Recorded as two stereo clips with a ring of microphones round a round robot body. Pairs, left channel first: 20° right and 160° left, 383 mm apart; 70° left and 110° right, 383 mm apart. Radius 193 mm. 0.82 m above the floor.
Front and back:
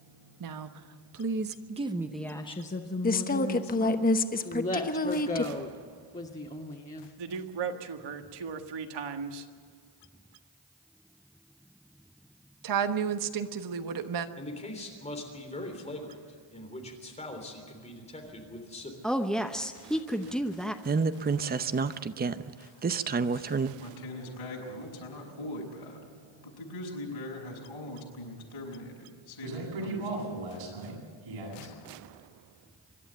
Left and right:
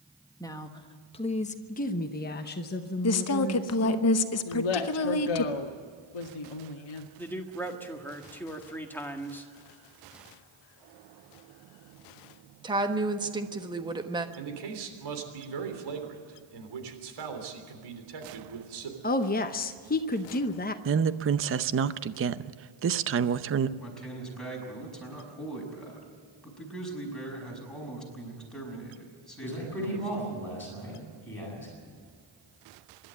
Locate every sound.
0.4 s a woman speaking: 145° left, 1.4 m; by 4.0 s straight ahead, 1.6 m
3.0 s a woman speaking: 35° left, 1.1 m
4.5 s a woman speaking: 50° left, 1.3 m
7.2 s a man speaking: 150° left, 1.7 m
12.6 s a woman speaking: 170° left, 1.2 m
14.4 s a man speaking: 95° right, 3.5 m
19.0 s a woman speaking: 65° left, 0.8 m
20.9 s a woman speaking: 150° right, 0.7 m
23.8 s a man speaking: 20° right, 5.5 m
29.4 s a man speaking: 150° left, 8.5 m